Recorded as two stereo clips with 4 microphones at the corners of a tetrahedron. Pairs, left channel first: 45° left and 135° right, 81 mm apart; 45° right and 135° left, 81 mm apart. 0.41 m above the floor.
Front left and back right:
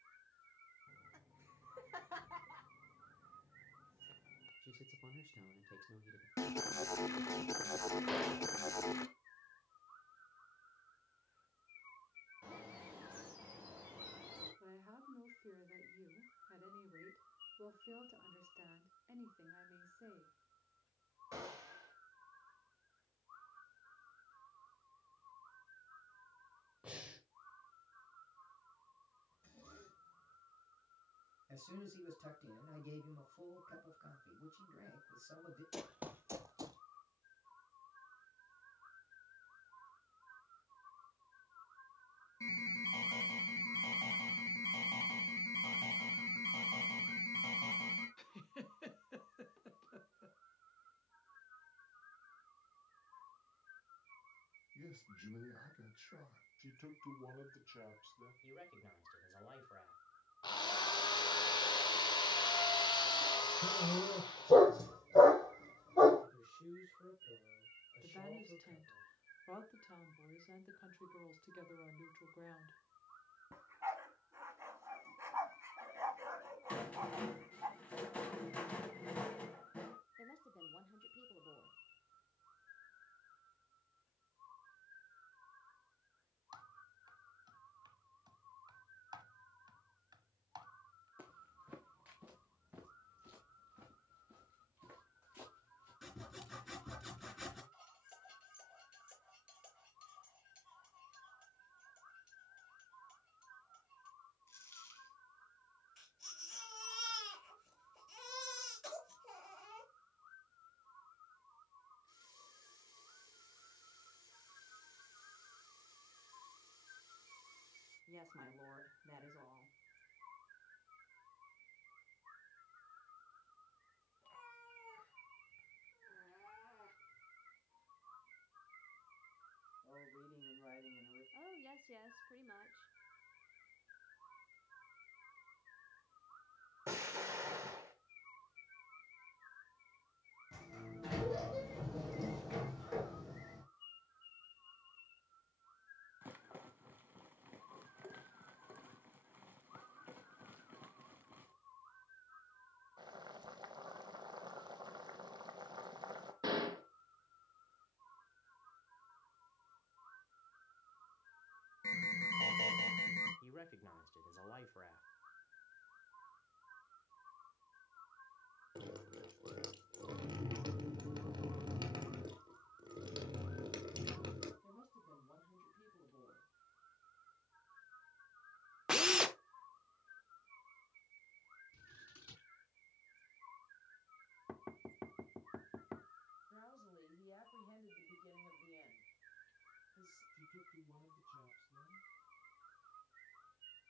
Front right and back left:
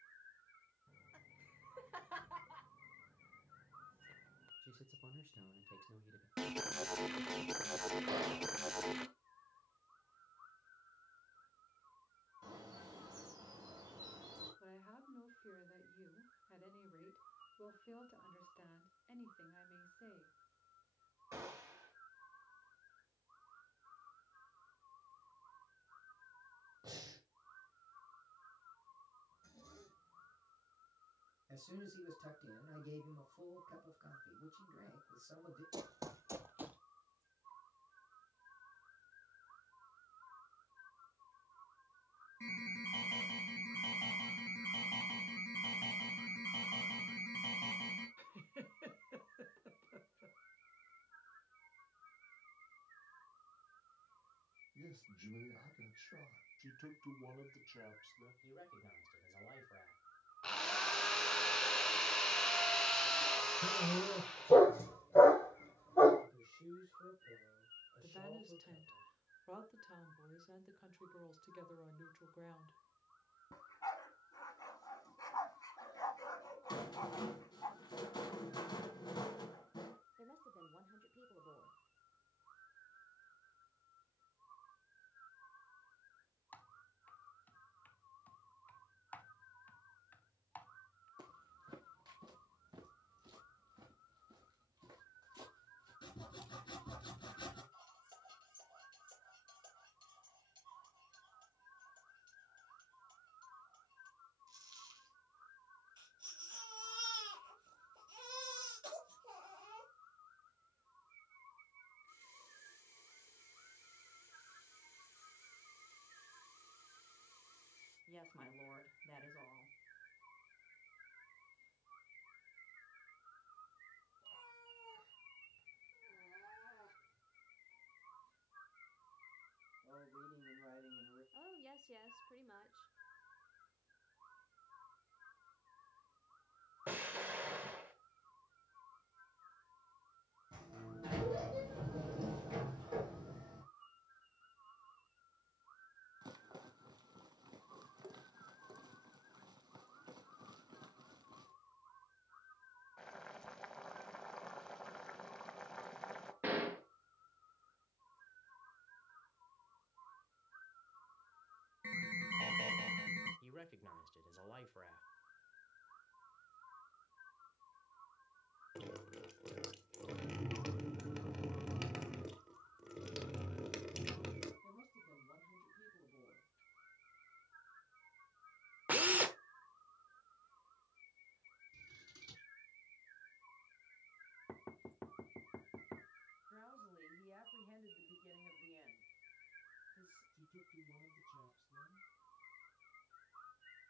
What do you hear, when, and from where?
0.9 s laughter: 170° right, 1.3 m
4.6 s a man speaking: straight behind, 1.0 m
6.4 s an alarm: 50° left, 0.6 m
8.1 s a gunshot: 135° left, 0.8 m
12.4 s a bird: 160° left, 3.5 m
14.6 s a woman speaking: 105° right, 1.6 m
21.3 s a gunshot: straight behind, 2.5 m
26.8 s breathing: 150° left, 1.4 m
29.3 s a zipper: 20° right, 2 m
31.5 s a man speaking: 170° left, 4.5 m
35.7 s running footsteps: 140° left, 0.6 m; by 36.8 s 155° right, 0.8 m
42.4 s an alarm: 10° left, 3.5 m
48.2 s a giggle: 125° left, 1.0 m
54.8 s a man speaking: 145° left, 5 m
56.6 s a man speaking: 175° left, 2 m
58.4 s a man speaking: 40° right, 2.5 m
60.4 s a drill: 35° left, 1.6 m
63.6 s a dog barking: 15° left, 4.5 m
66.2 s a man speaking: 145° left, 6.5 m
68.0 s a woman speaking: 60° left, 1.3 m
73.5 s a dog barking: 80° right, 1.2 m
76.7 s a rattle: 25° right, 1.8 m
80.2 s a woman speaking: 105° left, 0.9 m
86.5 s typing on a keyboard: 115° right, 1.0 m
91.2 s footsteps: 160° left, 1.5 m
96.0 s sawing: 45° right, 3.5 m
97.7 s cutlery clinking: 150° left, 5.5 m
104.5 s a dropped coin: 105° left, 2 m
106.0 s a baby crying: 135° left, 6.5 m
112.0 s a running tap: 15° left, 4.5 m
118.1 s a woman speaking: 115° right, 1.1 m
124.2 s a cat meowing: 25° right, 2 m
129.8 s a man speaking: 115° left, 3 m
131.3 s a woman speaking: 160° right, 0.8 m
136.9 s an explosion: 170° right, 1.2 m
140.5 s a sliding door: 135° left, 3.5 m
146.2 s a rattle: 160° left, 0.8 m
153.0 s boiling: 125° right, 0.9 m
156.4 s a gunshot: 160° right, 1.3 m
161.8 s an alarm: 80° left, 2.5 m
163.4 s a man speaking: 45° left, 0.8 m
168.8 s dripping: 140° right, 1.5 m
174.6 s a woman speaking: 150° left, 4 m
178.9 s a drill: 160° left, 0.8 m
181.7 s scissors: 160° left, 6.5 m
184.5 s knocking: 65° right, 0.5 m
186.5 s a woman speaking: 65° left, 2.5 m
190.3 s a man speaking: 170° left, 7 m